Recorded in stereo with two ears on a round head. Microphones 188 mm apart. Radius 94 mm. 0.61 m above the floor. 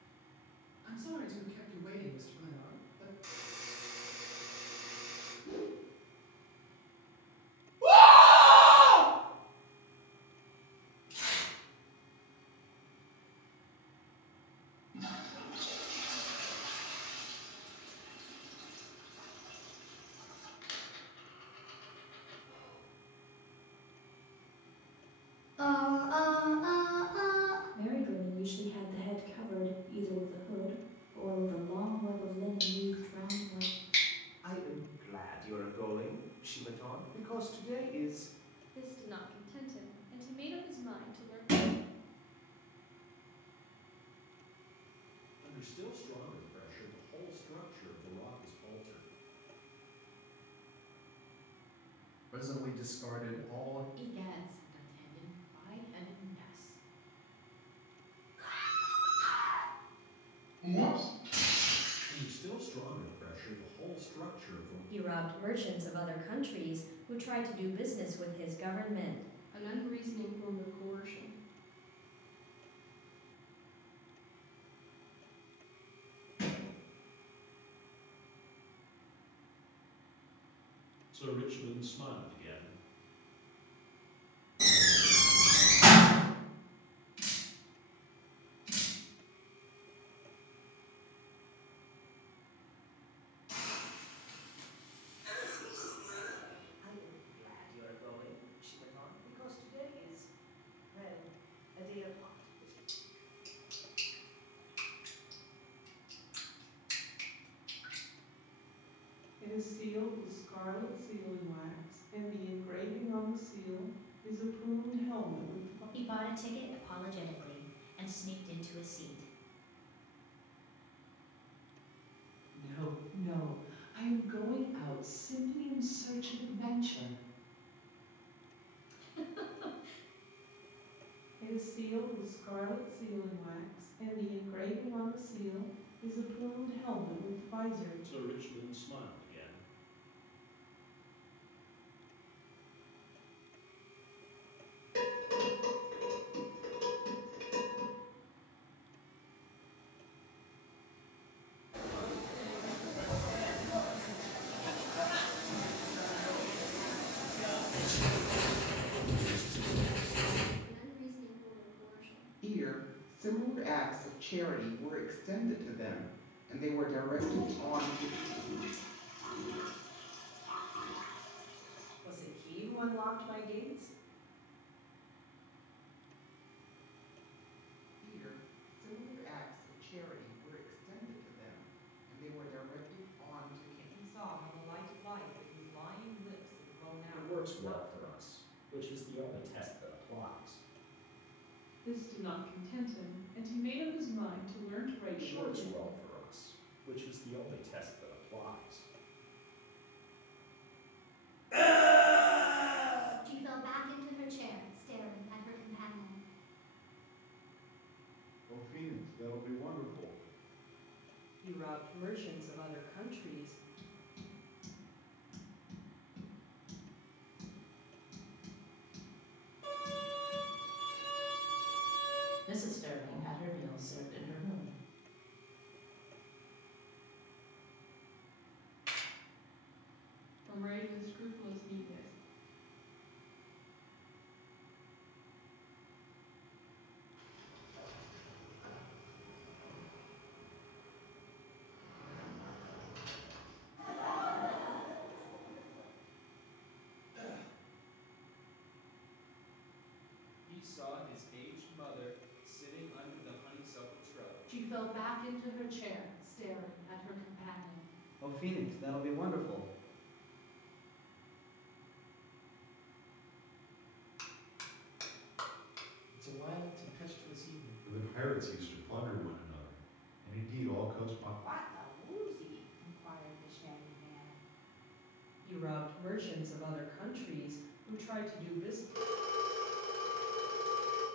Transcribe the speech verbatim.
I'm sorry to have kept you waiting, Mister Glenarm, but... Uh, uh, uh, uh. Mary Vernon usually had the head covered either with a hood or with a long web of linen wreathed round one. I am glad you are going, she went on, because today is... This did not content him, and he made up his mind to learn more. Under still stronger pressure, the whole structure of the rock is altered. Presently discarded all... Egad, said D'Artagnan, by heaven, yes. Whoops! Under still stronger pressure, the whole structure of the... He robbed merchants of other countries who tried to do business with his government. An unreasoning form of coercion. Sir Richmond smiled again. I am glad you are going, she went on, because today is, well, a day apart, if you like. It is sealed with scarlet sealing wax, and the engraving on the seal is a plumed helmet with the... He bought a ticket apologetically and sneaked into a seat. No, no, I am going out simply in search of adventure. It is sealed with scarlet sealing wax, and the engraving on the seal is a plumed helmet with the visor. Sir Richmond smiled again. An unreasoning form of coercion. Here, similar acts of charity were extended to them, and they were directed on to... Was it he who unlocked my gates? Here, similar acts of charity were extended to them, and they were directed on to King. He saw how the light of life in his lying lips had blown out. It works well for us, which is the only test that applies. This did not content him, and he made up his mind to learn to write shorthand. It works well for us, which is the only test that applies. She fell back into her chair, staring at her companion. Oh, Phoenix, that'll be wonderful. He robbed merchants of other countries. Missus Sterling had her meals served in her room. Arrayed with scrupulous neatness. He saw his aged mother sitting under the honeysuckle trellis. She fell back into her chair, staring at her companion. Oh, Phoenix, that'll be wonderful. It's a wild, tempestuous evening. And the pirates used to plunder one another. And indeed, all coast... What the woozy? Inquired the Shaggy Man. He robbed merchants of other countries who tried to do business.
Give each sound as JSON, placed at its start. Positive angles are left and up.
{"t": 0.8, "sound": "a man speaking", "side_deg": -20, "distance_m": 1.3}
{"t": 3.2, "sound": "a buzzer", "side_deg": -20, "distance_m": 0.9}
{"t": 5.4, "sound": "a whoosh", "side_deg": 45, "distance_m": 0.9}
{"t": 7.8, "sound": "a scream", "side_deg": -20, "distance_m": 1.2}
{"t": 11.1, "sound": "tearing paper", "side_deg": 40, "distance_m": 1.1}
{"t": 14.9, "sound": "a toilet flushing", "side_deg": -40, "distance_m": 1.2}
{"t": 20.6, "sound": "a dropped coin", "side_deg": 60, "distance_m": 0.8}
{"t": 22.5, "sound": "whispering", "side_deg": 15, "distance_m": 1.6}
{"t": 25.6, "sound": "singing", "side_deg": -10, "distance_m": 1.5}
{"t": 27.8, "sound": "a woman speaking", "side_deg": 30, "distance_m": 1.3}
{"t": 32.6, "sound": "a splash", "side_deg": 50, "distance_m": 1.3}
{"t": 34.4, "sound": "a man speaking", "side_deg": 15, "distance_m": 0.7}
{"t": 38.8, "sound": "a woman speaking", "side_deg": -5, "distance_m": 0.6}
{"t": 41.5, "sound": "a thud", "side_deg": -55, "distance_m": 1.1}
{"t": 45.4, "sound": "a man speaking", "side_deg": 45, "distance_m": 0.9}
{"t": 52.3, "sound": "a man speaking", "side_deg": 10, "distance_m": 0.8}
{"t": 54.0, "sound": "a woman speaking", "side_deg": -35, "distance_m": 0.7}
{"t": 58.4, "sound": "a scream", "side_deg": -50, "distance_m": 0.9}
{"t": 60.6, "sound": "breaking glass", "side_deg": -70, "distance_m": 1.6}
{"t": 62.1, "sound": "a man speaking", "side_deg": 5, "distance_m": 1.4}
{"t": 64.9, "sound": "a woman speaking", "side_deg": -35, "distance_m": 0.7}
{"t": 69.5, "sound": "a woman speaking", "side_deg": 20, "distance_m": 0.5}
{"t": 76.4, "sound": "a thud", "side_deg": 50, "distance_m": 1.3}
{"t": 81.1, "sound": "a man speaking", "side_deg": 5, "distance_m": 1.6}
{"t": 84.6, "sound": "a door slam", "side_deg": -20, "distance_m": 1.9}
{"t": 87.2, "sound": "dripping", "side_deg": -55, "distance_m": 1.6}
{"t": 93.5, "sound": "a hiss", "side_deg": 40, "distance_m": 0.6}
{"t": 95.2, "sound": "a cough", "side_deg": 50, "distance_m": 1.3}
{"t": 96.8, "sound": "a man speaking", "side_deg": -50, "distance_m": 1.7}
{"t": 102.9, "sound": "a splash", "side_deg": -15, "distance_m": 1.5}
{"t": 109.4, "sound": "a woman speaking", "side_deg": -10, "distance_m": 1.7}
{"t": 115.9, "sound": "a woman speaking", "side_deg": 35, "distance_m": 0.9}
{"t": 122.5, "sound": "a woman speaking", "side_deg": -55, "distance_m": 1.3}
{"t": 128.9, "sound": "a giggle", "side_deg": 75, "distance_m": 1.0}
{"t": 131.4, "sound": "a woman speaking", "side_deg": 20, "distance_m": 1.0}
{"t": 138.0, "sound": "a man speaking", "side_deg": 35, "distance_m": 0.7}
{"t": 144.9, "sound": "dishes clattering", "side_deg": -45, "distance_m": 1.9}
{"t": 151.7, "sound": "frying", "side_deg": -10, "distance_m": 1.5}
{"t": 157.7, "sound": "writing", "side_deg": 15, "distance_m": 1.9}
{"t": 160.6, "sound": "a woman speaking", "side_deg": -50, "distance_m": 1.0}
{"t": 162.4, "sound": "a woman speaking", "side_deg": 35, "distance_m": 0.9}
{"t": 167.1, "sound": "a toilet flushing", "side_deg": 55, "distance_m": 1.2}
{"t": 172.0, "sound": "a woman speaking", "side_deg": -40, "distance_m": 1.5}
{"t": 178.0, "sound": "a woman speaking", "side_deg": 10, "distance_m": 0.7}
{"t": 183.9, "sound": "a woman speaking", "side_deg": 20, "distance_m": 0.8}
{"t": 187.1, "sound": "a man speaking", "side_deg": -45, "distance_m": 2.0}
{"t": 191.8, "sound": "a woman speaking", "side_deg": 45, "distance_m": 1.3}
{"t": 195.2, "sound": "a man speaking", "side_deg": -15, "distance_m": 0.5}
{"t": 201.5, "sound": "a shout", "side_deg": 45, "distance_m": 1.2}
{"t": 203.2, "sound": "a woman speaking", "side_deg": -55, "distance_m": 1.3}
{"t": 208.5, "sound": "a man speaking", "side_deg": 40, "distance_m": 1.0}
{"t": 211.4, "sound": "a woman speaking", "side_deg": -30, "distance_m": 1.3}
{"t": 213.8, "sound": "tapping", "side_deg": -35, "distance_m": 1.6}
{"t": 219.6, "sound": "a violin", "side_deg": 35, "distance_m": 1.0}
{"t": 222.5, "sound": "a woman speaking", "side_deg": 10, "distance_m": 0.9}
{"t": 228.9, "sound": "a camera shutter", "side_deg": -20, "distance_m": 1.0}
{"t": 230.5, "sound": "a woman speaking", "side_deg": -15, "distance_m": 1.1}
{"t": 237.2, "sound": "a sliding door", "side_deg": -85, "distance_m": 1.1}
{"t": 243.8, "sound": "laughter", "side_deg": 40, "distance_m": 1.5}
{"t": 247.1, "sound": "a gasp", "side_deg": -25, "distance_m": 1.0}
{"t": 250.5, "sound": "a man speaking", "side_deg": 10, "distance_m": 0.6}
{"t": 254.5, "sound": "a woman speaking", "side_deg": 35, "distance_m": 0.9}
{"t": 258.2, "sound": "a man speaking", "side_deg": 5, "distance_m": 0.6}
{"t": 264.2, "sound": "a clap", "side_deg": 15, "distance_m": 0.7}
{"t": 266.1, "sound": "a man speaking", "side_deg": -5, "distance_m": 1.2}
{"t": 267.9, "sound": "a man speaking", "side_deg": -60, "distance_m": 1.1}
{"t": 271.4, "sound": "a woman speaking", "side_deg": -20, "distance_m": 1.7}
{"t": 275.4, "sound": "a woman speaking", "side_deg": -25, "distance_m": 1.3}
{"t": 278.9, "sound": "a phone ringing", "side_deg": -65, "distance_m": 0.7}